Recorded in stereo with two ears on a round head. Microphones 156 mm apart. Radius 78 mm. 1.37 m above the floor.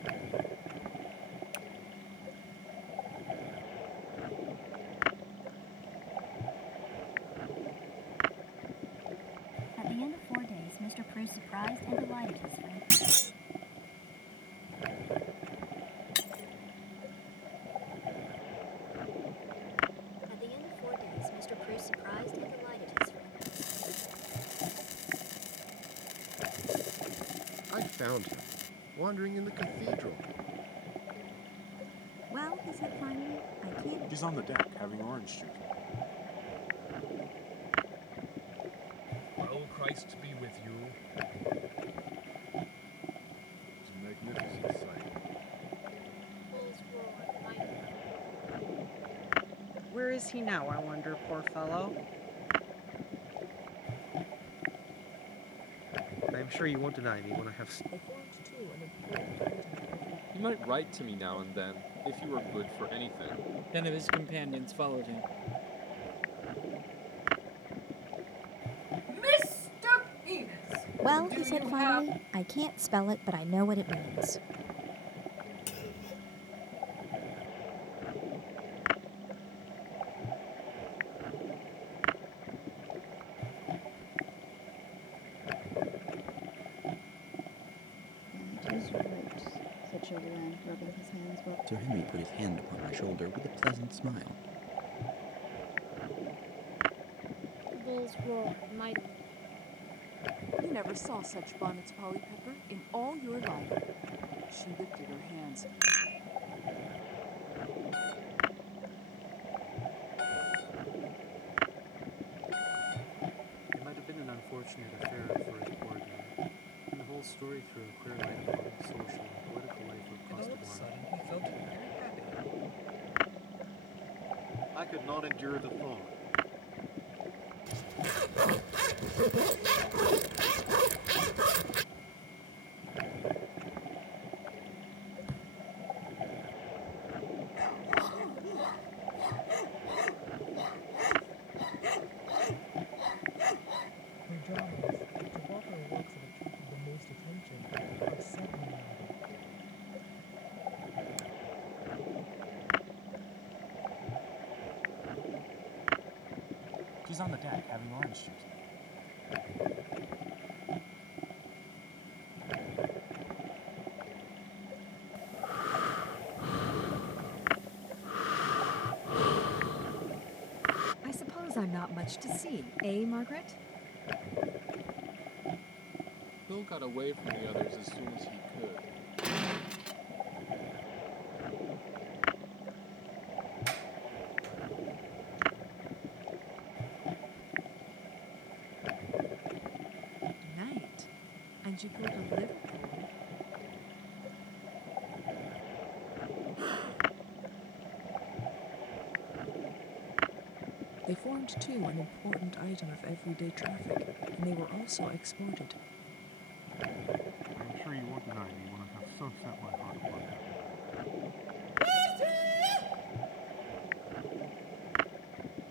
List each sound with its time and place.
1.5 s a finger snap: 25° right (ahead or behind)
9.8 s a woman speaking: 10° left (ahead or behind)
12.9 s a clunk: 15° right (ahead or behind)
16.1 s breaking glass: 65° left (ahead or behind)
20.3 s a woman speaking: 90° left
23.4 s frying: 75° left (ahead or behind)
27.7 s a man speaking: 80° right
32.3 s a woman speaking: 15° right (ahead or behind)
34.1 s a man speaking: 25° left (ahead or behind)
39.4 s a man speaking: 70° right (ahead or behind)
43.7 s a man speaking: 65° right (ahead or behind)
46.4 s a woman speaking: 80° left
49.9 s a woman speaking: 5° left (ahead or behind)
56.3 s a man speaking: 65° left (ahead or behind)
57.9 s a woman speaking: 15° left (ahead or behind)
60.3 s a man speaking: 25° right (ahead or behind)
63.7 s a man speaking: 40° right (ahead or behind)
69.1 s a shout: 15° right (ahead or behind)
71.0 s a woman speaking: 20° right (ahead or behind)
75.7 s a clunk: 40° left (ahead or behind)
88.3 s a woman speaking: 40° left (ahead or behind)
91.7 s a man speaking: 45° right (ahead or behind)
97.7 s a woman speaking: 40° right (ahead or behind)
100.6 s a woman speaking: 15° right (ahead or behind)
105.8 s a rattle: 15° right (ahead or behind)
107.9 s a doorbell: 70° left (ahead or behind)
113.8 s a man speaking: 20° right (ahead or behind)
120.3 s a man speaking: 50° left (ahead or behind)
124.8 s a man speaking: 10° right (ahead or behind)
127.7 s a zipper: 70° right (ahead or behind)
131.9 s a thud: 15° right (ahead or behind)
137.6 s a dog barking: 70° left (ahead or behind)
144.3 s a woman speaking: 35° left (ahead or behind)
151.2 s a finger snap: 20° right (ahead or behind)
157.1 s a man speaking: 25° right (ahead or behind)
165.2 s breathing: 75° left (ahead or behind)
171.0 s a woman speaking: centre (ahead or behind)
176.5 s a man speaking: 25° right (ahead or behind)
179.2 s a gunshot: 5° right (ahead or behind)
183.7 s a sliding door: 65° right (ahead or behind)
190.4 s a woman speaking: 70° right (ahead or behind)
196.6 s a scream: 25° right (ahead or behind)
201.1 s a woman speaking: 65° left (ahead or behind)
207.6 s a man speaking: 10° right (ahead or behind)
211.8 s a scream: 40° right (ahead or behind)